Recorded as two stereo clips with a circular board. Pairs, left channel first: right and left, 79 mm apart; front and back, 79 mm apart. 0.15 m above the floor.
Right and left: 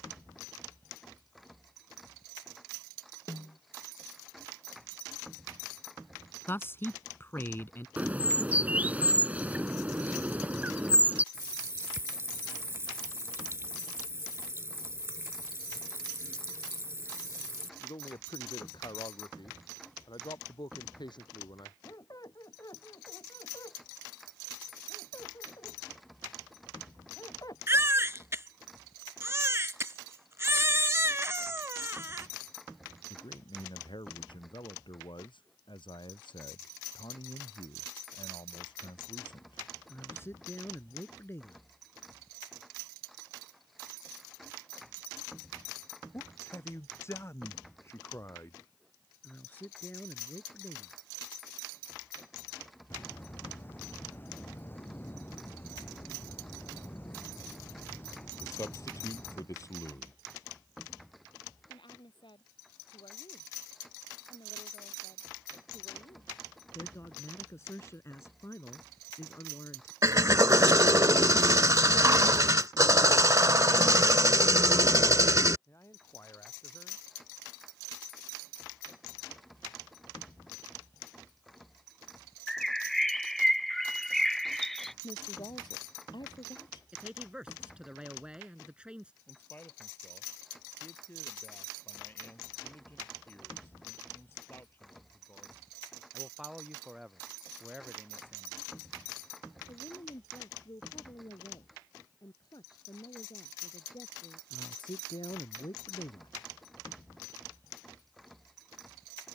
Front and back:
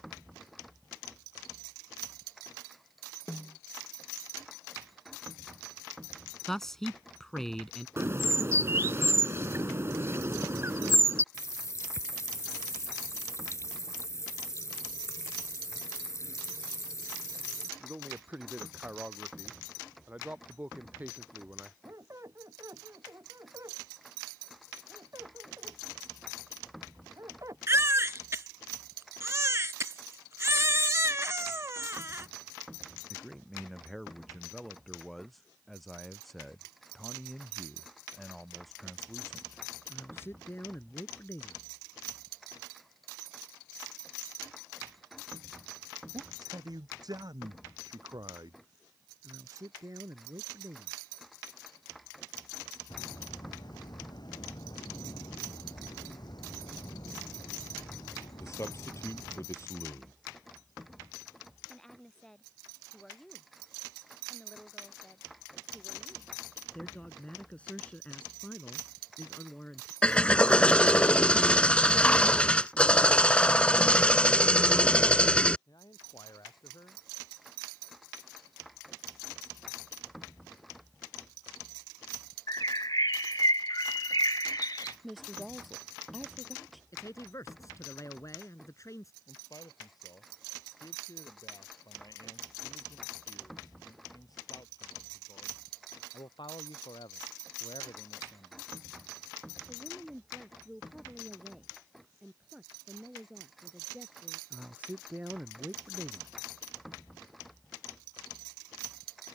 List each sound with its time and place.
3.3 s a snare drum: 45° right
6.5 s a man speaking: 80° right
8.0 s a bird: 150° left
11.3 s a running tap: 40° left
17.8 s a man speaking: 110° right
21.9 s a squeak: 130° right
27.7 s a baby crying: 135° left
33.1 s a man speaking: 90° right
39.9 s a man speaking: 45° right
46.1 s a man speaking: 145° right
49.2 s a man speaking: 150° right
52.9 s a bird: 25° right
58.4 s a man speaking: 45° right
61.7 s a woman speaking: 80° right
66.7 s a man speaking: 65° right
70.0 s a drill: 70° left
75.7 s a man speaking: 35° right
82.5 s a bird: 5° right
85.0 s a woman speaking: 90° right
86.9 s a man speaking: 20° left
89.3 s a man speaking: 30° right
96.1 s a man speaking: 10° left
99.7 s a woman speaking: 100° right
104.5 s a man speaking: 105° right